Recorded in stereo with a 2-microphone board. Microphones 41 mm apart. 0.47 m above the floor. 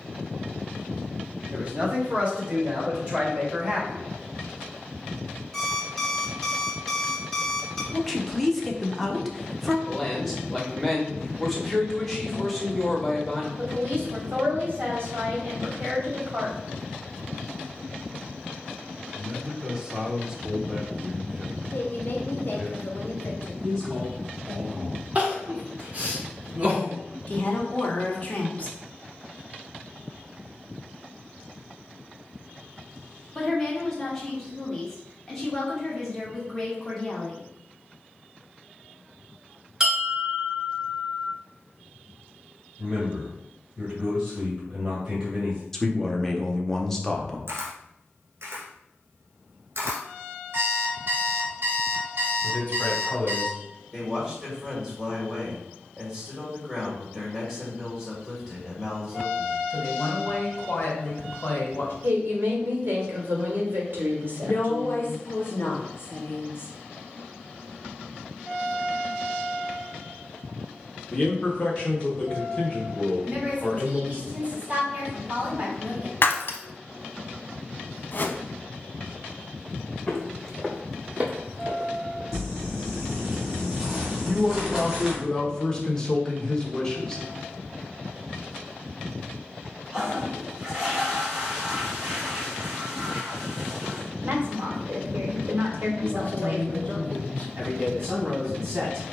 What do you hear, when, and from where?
1.5 s a man speaking: 30° right (ahead or behind), 1.5 m; by 4.0 s 20° right (ahead or behind), 3 m
5.5 s an alarm clock: 10° left (ahead or behind), 1.2 m
7.9 s a woman speaking: centre (ahead or behind), 0.7 m
9.9 s a man speaking: 5° left (ahead or behind), 1.4 m
13.6 s a woman speaking: 55° right (ahead or behind), 2 m
19.1 s a man speaking: 20° right (ahead or behind), 0.7 m
21.7 s a woman speaking: 50° left (ahead or behind), 1.2 m
23.6 s a man speaking: 10° right (ahead or behind), 1.2 m
25.1 s crying: 35° right (ahead or behind), 1.4 m
27.3 s a woman speaking: 35° left (ahead or behind), 1.1 m
33.4 s a woman speaking: 5° left (ahead or behind), 1.4 m
39.8 s a bell: 15° right (ahead or behind), 2.5 m
42.8 s a man speaking: 15° right (ahead or behind), 1.9 m
45.7 s a man speaking: 10° left (ahead or behind), 0.8 m
47.5 s a camera shutter: 70° right (ahead or behind), 1.4 m
50.5 s an alarm clock: 55° right (ahead or behind), 1.4 m
52.4 s a man speaking: 35° left (ahead or behind), 1.1 m
53.9 s a man speaking: centre (ahead or behind), 1.5 m
59.7 s a woman speaking: 60° left (ahead or behind), 1.4 m
62.0 s a woman speaking: 55° right (ahead or behind), 1.5 m
64.4 s a woman speaking: 55° left (ahead or behind), 1.2 m
71.1 s a man speaking: 30° left (ahead or behind), 0.9 m
73.2 s a woman speaking: 35° right (ahead or behind), 1.6 m
76.2 s breaking glass: 60° left (ahead or behind), 0.5 m
78.1 s a whoosh: 50° left (ahead or behind), 0.6 m
80.1 s footsteps: 10° left (ahead or behind), 1.6 m; by 82.2 s 65° right (ahead or behind), 1.2 m
82.3 s crumpling: 20° right (ahead or behind), 2.5 m
84.2 s a man speaking: 15° left (ahead or behind), 0.9 m
89.9 s a toilet flushing: 25° right (ahead or behind), 2.5 m
94.2 s a woman speaking: 55° right (ahead or behind), 1.2 m
96.0 s a man speaking: 30° left (ahead or behind), 0.9 m
97.6 s a man speaking: 55° right (ahead or behind), 2.5 m